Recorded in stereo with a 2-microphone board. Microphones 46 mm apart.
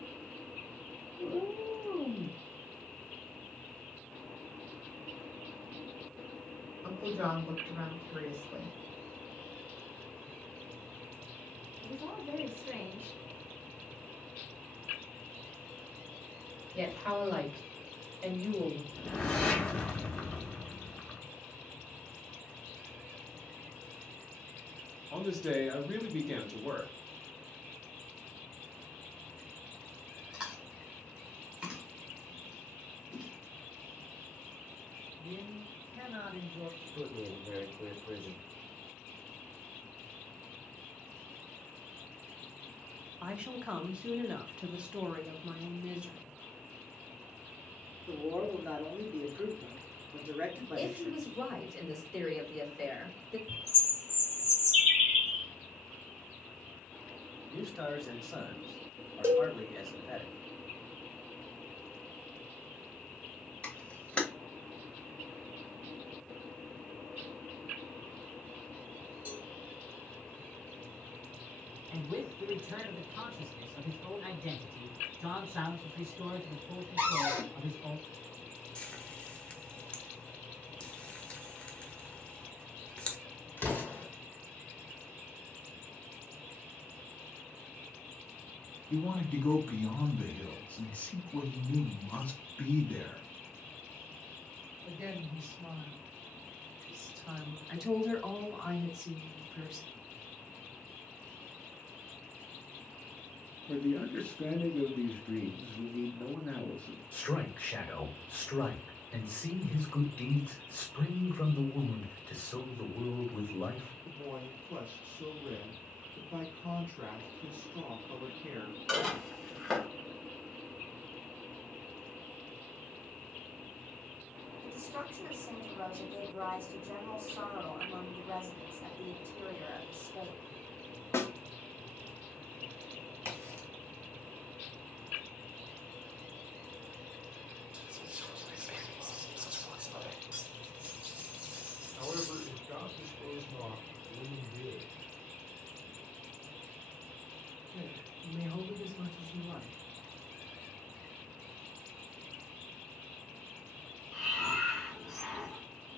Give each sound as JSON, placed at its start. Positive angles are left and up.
{"t": 1.2, "sound": "a cat meowing", "side_deg": 15, "distance_m": 1.6}
{"t": 6.8, "sound": "a woman speaking", "side_deg": -25, "distance_m": 2.5}
{"t": 11.8, "sound": "a woman speaking", "side_deg": -50, "distance_m": 2.5}
{"t": 16.7, "sound": "a woman speaking", "side_deg": -15, "distance_m": 3.0}
{"t": 18.9, "sound": "a whoosh", "side_deg": 15, "distance_m": 1.0}
{"t": 25.1, "sound": "a man speaking", "side_deg": 5, "distance_m": 0.9}
{"t": 30.3, "sound": "chewing", "side_deg": -20, "distance_m": 1.2}
{"t": 35.2, "sound": "a man speaking", "side_deg": -40, "distance_m": 1.0}
{"t": 36.8, "sound": "a man speaking", "side_deg": -25, "distance_m": 2.5}
{"t": 43.2, "sound": "a woman speaking", "side_deg": -25, "distance_m": 0.8}
{"t": 48.1, "sound": "a man speaking", "side_deg": -35, "distance_m": 1.1}
{"t": 50.8, "sound": "a woman speaking", "side_deg": -10, "distance_m": 1.5}
{"t": 53.5, "sound": "a bird", "side_deg": -10, "distance_m": 1.7}
{"t": 57.5, "sound": "a man speaking", "side_deg": 5, "distance_m": 1.3}
{"t": 59.2, "sound": "a cowbell", "side_deg": -65, "distance_m": 1.4}
{"t": 63.6, "sound": "a camera shutter", "side_deg": 25, "distance_m": 1.1}
{"t": 69.2, "sound": "a cowbell", "side_deg": -40, "distance_m": 1.2}
{"t": 71.9, "sound": "a man speaking", "side_deg": -30, "distance_m": 3.0}
{"t": 77.0, "sound": "a cupboard door", "side_deg": -40, "distance_m": 1.3}
{"t": 78.8, "sound": "frying", "side_deg": 20, "distance_m": 0.9}
{"t": 83.6, "sound": "an explosion", "side_deg": 40, "distance_m": 1.9}
{"t": 88.9, "sound": "a man speaking", "side_deg": 35, "distance_m": 1.2}
{"t": 94.8, "sound": "a woman speaking", "side_deg": -20, "distance_m": 2.5}
{"t": 97.7, "sound": "a woman speaking", "side_deg": -10, "distance_m": 1.4}
{"t": 103.7, "sound": "a man speaking", "side_deg": 25, "distance_m": 0.6}
{"t": 107.1, "sound": "a man speaking", "side_deg": 30, "distance_m": 1.8}
{"t": 114.0, "sound": "a man speaking", "side_deg": -30, "distance_m": 1.5}
{"t": 118.9, "sound": "dishes clattering", "side_deg": -5, "distance_m": 2.0}
{"t": 124.6, "sound": "a woman speaking", "side_deg": -45, "distance_m": 2.5}
{"t": 131.1, "sound": "a snare drum", "side_deg": 65, "distance_m": 0.6}
{"t": 133.2, "sound": "a crack", "side_deg": -60, "distance_m": 1.6}
{"t": 137.7, "sound": "whispering", "side_deg": -25, "distance_m": 0.6}
{"t": 140.3, "sound": "cutlery clinking", "side_deg": -30, "distance_m": 1.0}
{"t": 142.0, "sound": "a man speaking", "side_deg": -40, "distance_m": 1.7}
{"t": 147.7, "sound": "a man speaking", "side_deg": -20, "distance_m": 1.6}
{"t": 154.1, "sound": "breathing", "side_deg": -5, "distance_m": 0.9}